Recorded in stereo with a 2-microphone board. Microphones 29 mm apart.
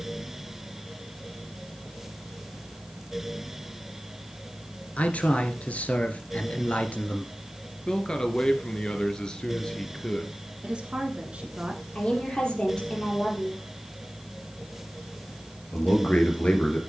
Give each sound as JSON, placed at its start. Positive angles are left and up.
{"t": 5.0, "sound": "a man speaking", "side_deg": 55, "distance_m": 1.8}
{"t": 7.9, "sound": "a man speaking", "side_deg": 30, "distance_m": 2.0}
{"t": 10.6, "sound": "a woman speaking", "side_deg": -35, "distance_m": 1.4}
{"t": 11.9, "sound": "a woman speaking", "side_deg": 35, "distance_m": 5.0}
{"t": 15.7, "sound": "a man speaking", "side_deg": 55, "distance_m": 3.0}